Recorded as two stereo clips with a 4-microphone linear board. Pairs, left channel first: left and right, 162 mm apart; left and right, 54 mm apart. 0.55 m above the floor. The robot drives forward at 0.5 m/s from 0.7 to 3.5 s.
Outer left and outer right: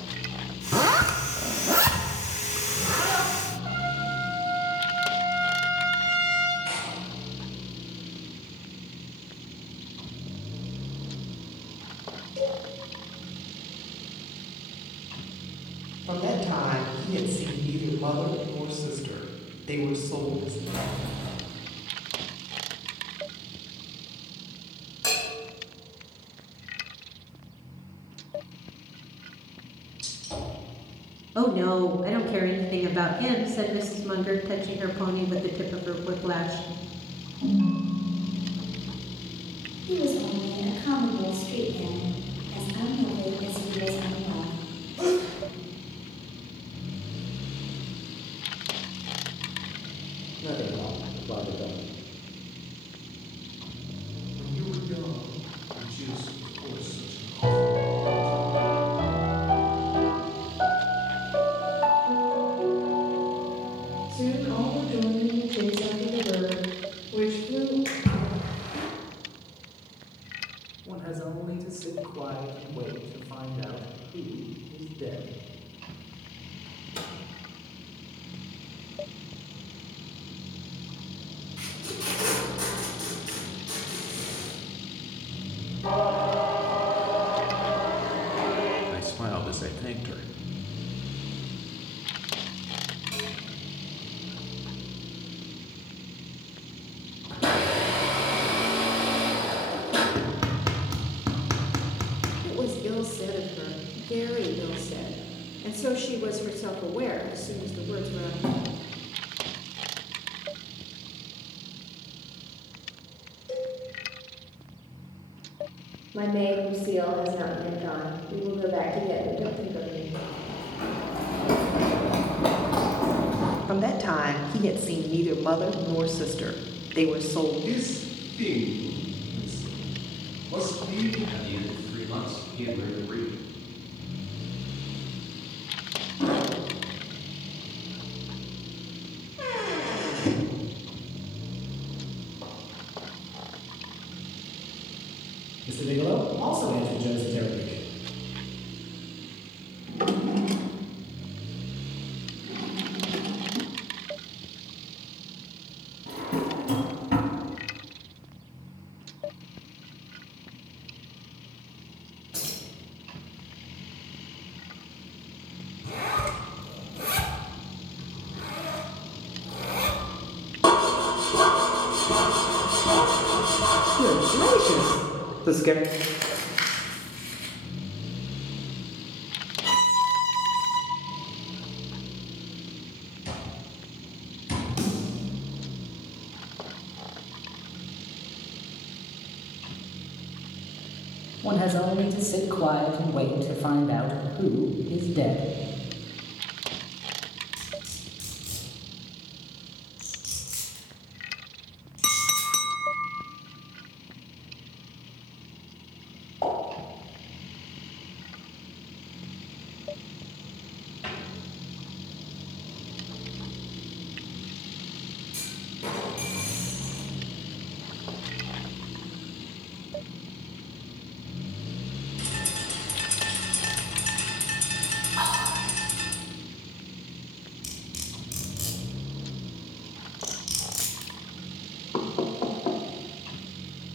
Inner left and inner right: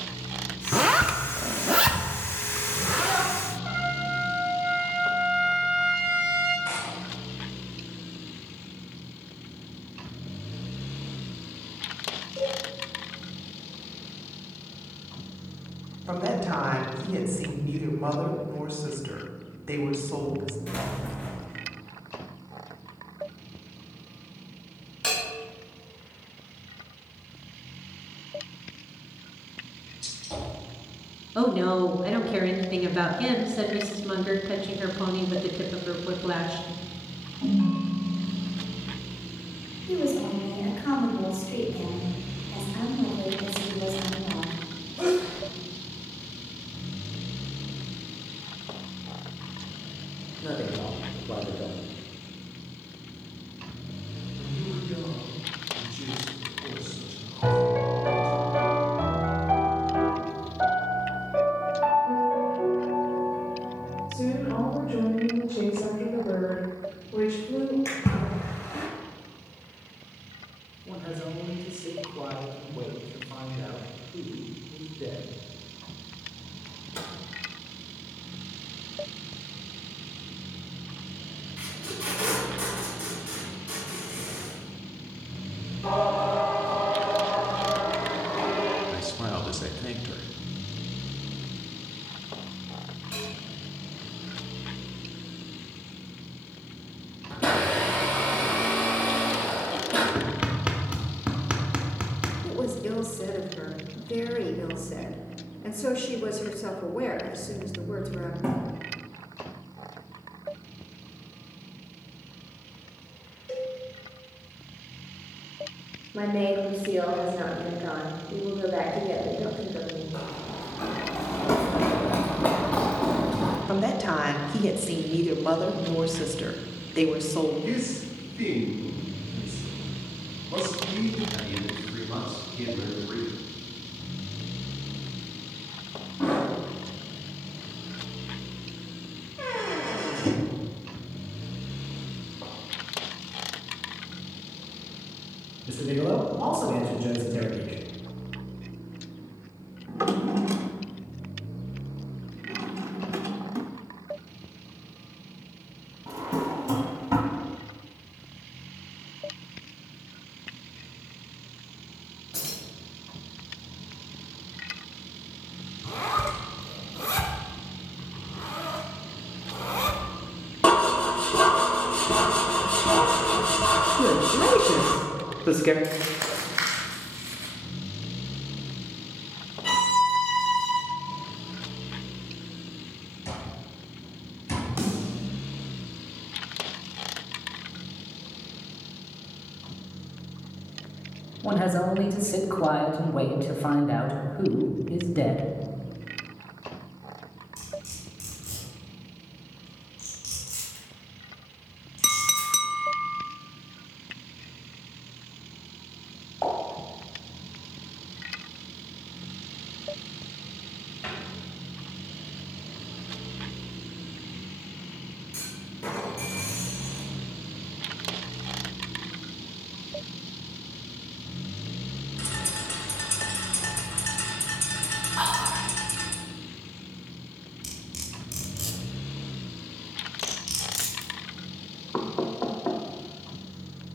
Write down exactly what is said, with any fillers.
From that time, he had seen neither mother nor sister. They were sold as men. Oh no, I don't care anything about him, said Missus Munger, touching her pony with the tip of her whiplash. He was only a common old street family, as unlovely as he was unloved. Nothing at all, replied the dog. When you were young, which is, of course, such an awful soon all were joining in the chase after the bird, which flew. One has only to sit quiet and wait to find out who is dead. I smiled as I thanked her. It was ill said of her, very ill said, and so she was herself aware as soon as the words were out of her mouth. My maid Lucille has not yet gone. We will go back together. Don't think of me. From that time, he had seen neither mother nor sister. They were sold. This thing must be at the end of three months. He had learned to read. Mister Bigelow also answered Joe's interrogation. Good gracious! The skeptic. One has only to sit quiet and wait to find out who is dead.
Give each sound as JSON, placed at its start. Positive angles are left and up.
{"t": 0.7, "sound": "a zipper", "side_deg": -20, "distance_m": 0.5}
{"t": 3.6, "sound": "a trumpet", "side_deg": -20, "distance_m": 2.0}
{"t": 6.7, "sound": "tearing paper", "side_deg": 65, "distance_m": 1.8}
{"t": 12.4, "sound": "a cowbell", "side_deg": -60, "distance_m": 2.0}
{"t": 16.1, "sound": "a woman speaking", "side_deg": -50, "distance_m": 1.4}
{"t": 20.7, "sound": "an explosion", "side_deg": 35, "distance_m": 1.6}
{"t": 25.0, "sound": "a bell", "side_deg": 20, "distance_m": 2.0}
{"t": 30.0, "sound": "a gunshot", "side_deg": 0, "distance_m": 3.0}
{"t": 31.4, "sound": "a woman speaking", "side_deg": -15, "distance_m": 0.9}
{"t": 37.4, "sound": "a ringtone", "side_deg": -45, "distance_m": 1.8}
{"t": 39.9, "sound": "a woman speaking", "side_deg": 65, "distance_m": 2.5}
{"t": 45.0, "sound": "a sneeze", "side_deg": -20, "distance_m": 2.5}
{"t": 50.4, "sound": "a man speaking", "side_deg": 35, "distance_m": 0.8}
{"t": 54.4, "sound": "a man speaking", "side_deg": -10, "distance_m": 3.5}
{"t": 57.4, "sound": "a piano", "side_deg": -35, "distance_m": 1.2}
{"t": 60.6, "sound": "a piano", "side_deg": -15, "distance_m": 1.8}
{"t": 64.1, "sound": "a woman speaking", "side_deg": 60, "distance_m": 1.9}
{"t": 67.8, "sound": "a splash", "side_deg": 65, "distance_m": 3.5}
{"t": 70.8, "sound": "a man speaking", "side_deg": -15, "distance_m": 1.4}
{"t": 76.7, "sound": "a microwave", "side_deg": 55, "distance_m": 1.2}
{"t": 81.6, "sound": "tape being pulled", "side_deg": -25, "distance_m": 3.5}
{"t": 85.8, "sound": "singing", "side_deg": 75, "distance_m": 3.0}
{"t": 88.9, "sound": "a man speaking", "side_deg": 10, "distance_m": 0.8}
{"t": 93.1, "sound": "a bell", "side_deg": 45, "distance_m": 2.5}
{"t": 97.3, "sound": "a blender", "side_deg": 35, "distance_m": 2.5}
{"t": 100.2, "sound": "hammering", "side_deg": -20, "distance_m": 0.8}
{"t": 102.4, "sound": "a woman speaking", "side_deg": 40, "distance_m": 0.9}
{"t": 108.4, "sound": "a thud", "side_deg": -5, "distance_m": 3.0}
{"t": 113.5, "sound": "a cowbell", "side_deg": 30, "distance_m": 1.7}
{"t": 116.1, "sound": "a woman speaking", "side_deg": -30, "distance_m": 1.1}
{"t": 120.1, "sound": "running footsteps", "side_deg": 75, "distance_m": 2.0}
{"t": 123.7, "sound": "a woman speaking", "side_deg": 5, "distance_m": 0.8}
{"t": 127.6, "sound": "a man speaking", "side_deg": -45, "distance_m": 3.0}
{"t": 131.3, "sound": "a man speaking", "side_deg": -35, "distance_m": 3.0}
{"t": 136.2, "sound": "a thud", "side_deg": 35, "distance_m": 2.5}
{"t": 139.4, "sound": "a squeak", "side_deg": 40, "distance_m": 2.0}
{"t": 145.7, "sound": "a man speaking", "side_deg": -35, "distance_m": 3.0}
{"t": 149.9, "sound": "a drawer", "side_deg": -60, "distance_m": 0.5}
{"t": 156.1, "sound": "a drawer", "side_deg": -85, "distance_m": 1.0}
{"t": 162.3, "sound": "keys jangling", "side_deg": -5, "distance_m": 3.0}
{"t": 165.8, "sound": "a zipper", "side_deg": 80, "distance_m": 1.1}
{"t": 170.6, "sound": "dishes clattering", "side_deg": 25, "distance_m": 0.7}
{"t": 174.0, "sound": "a man speaking", "side_deg": 25, "distance_m": 0.7}
{"t": 175.8, "sound": "crumpling", "side_deg": -65, "distance_m": 1.7}
{"t": 179.6, "sound": "a violin", "side_deg": 15, "distance_m": 2.5}
{"t": 183.2, "sound": "an alarm clock", "side_deg": 65, "distance_m": 3.0}
{"t": 184.8, "sound": "a snare drum", "side_deg": -45, "distance_m": 1.5}
{"t": 191.4, "sound": "a man speaking", "side_deg": 35, "distance_m": 1.1}
{"t": 197.6, "sound": "cutlery clinking", "side_deg": 65, "distance_m": 3.0}
{"t": 202.0, "sound": "a clink", "side_deg": 5, "distance_m": 0.5}
{"t": 206.4, "sound": "a pop", "side_deg": 70, "distance_m": 3.0}
{"t": 211.0, "sound": "a cupboard door", "side_deg": 45, "distance_m": 3.5}
{"t": 215.3, "sound": "a clunk", "side_deg": 50, "distance_m": 2.0}
{"t": 222.2, "sound": "a bird", "side_deg": 50, "distance_m": 1.0}
{"t": 225.2, "sound": "whispering", "side_deg": -25, "distance_m": 0.6}
{"t": 227.6, "sound": "cutlery clinking", "side_deg": 0, "distance_m": 1.4}
{"t": 231.9, "sound": "knocking", "side_deg": 45, "distance_m": 0.7}